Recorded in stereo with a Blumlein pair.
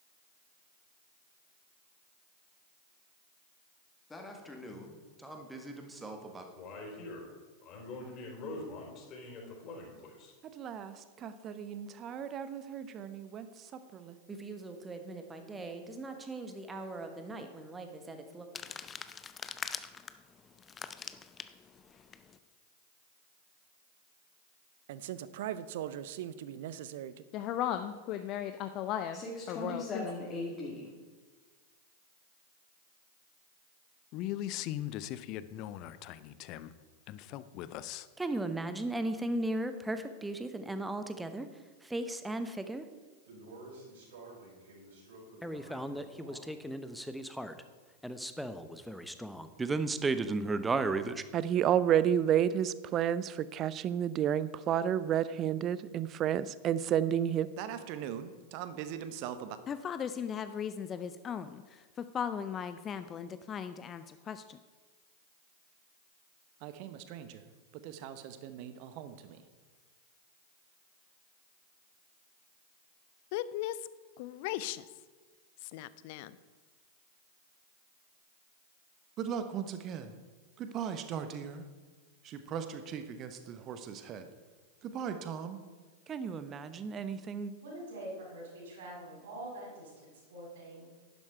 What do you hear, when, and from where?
4.1 s a man speaking: 10° left, 2.5 m; by 6.5 s 20° right, 1.8 m
6.5 s a man speaking: 35° left, 4.5 m
10.4 s a woman speaking: 30° right, 0.9 m
14.3 s a woman speaking: 15° right, 1.4 m
18.6 s crumpling: 20° left, 0.6 m
24.9 s a man speaking: 55° right, 0.6 m
27.3 s a woman speaking: 40° left, 0.6 m
29.1 s a woman speaking: 30° left, 2.5 m
34.1 s a man speaking: 40° left, 0.6 m
38.2 s a woman speaking: 10° right, 1.0 m
43.3 s a man speaking: 70° right, 6.5 m
45.4 s a man speaking: straight ahead, 0.9 m
49.6 s a man speaking: 15° right, 0.7 m
51.3 s a woman speaking: 30° right, 0.5 m
57.6 s a man speaking: 45° right, 0.9 m
59.7 s a woman speaking: 25° left, 0.5 m
66.6 s a man speaking: 45° right, 1.0 m
73.3 s a woman speaking: 50° left, 0.5 m
79.2 s a man speaking: 35° right, 1.0 m
86.1 s a woman speaking: 25° right, 0.8 m
87.6 s a woman speaking: 60° right, 6.5 m